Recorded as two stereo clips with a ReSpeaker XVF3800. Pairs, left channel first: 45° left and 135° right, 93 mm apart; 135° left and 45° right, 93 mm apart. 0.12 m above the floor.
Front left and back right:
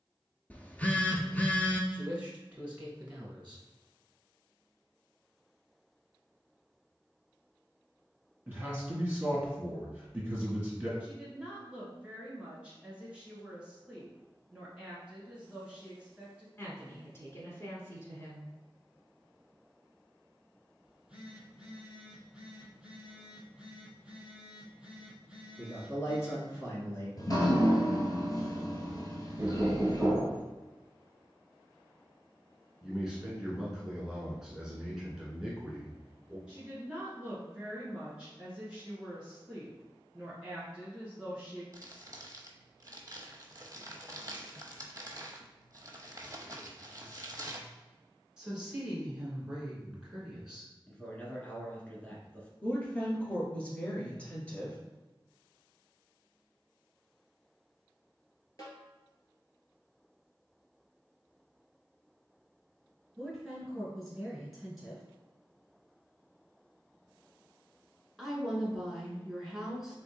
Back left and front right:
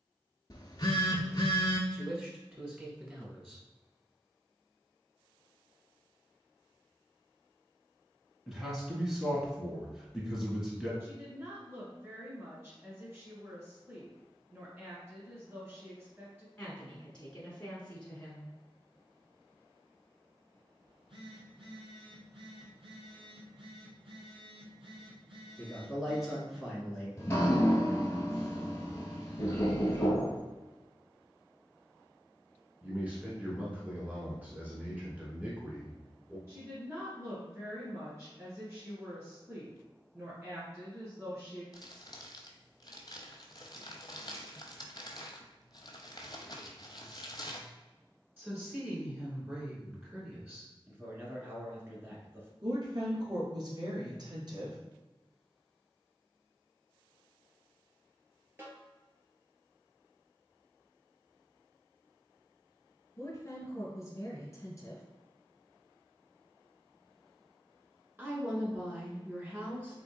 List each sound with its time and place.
0.5 s a phone buzzing: 110° left, 0.6 m
1.9 s a man speaking: 90° right, 1.3 m
8.5 s a man speaking: 115° right, 1.5 m
11.0 s a woman speaking: 70° right, 1.6 m
16.6 s a woman speaking: 70° left, 1.3 m
20.8 s a phone buzzing: 55° right, 1.1 m
25.6 s a man speaking: 35° left, 1.5 m
27.2 s dripping: 80° left, 1.1 m
29.4 s knocking: 170° left, 1.0 m
32.8 s a man speaking: 65° right, 1.1 m
36.5 s a woman speaking: 65° right, 1.7 m
41.7 s crumpling: 175° left, 0.6 m
48.4 s a woman speaking: 65° right, 1.5 m
50.9 s a man speaking: 20° right, 1.1 m
52.6 s a woman speaking: 30° right, 1.6 m
58.6 s a snare drum: 15° left, 1.5 m
63.2 s a woman speaking: 135° left, 1.6 m
68.2 s a woman speaking: 50° right, 1.2 m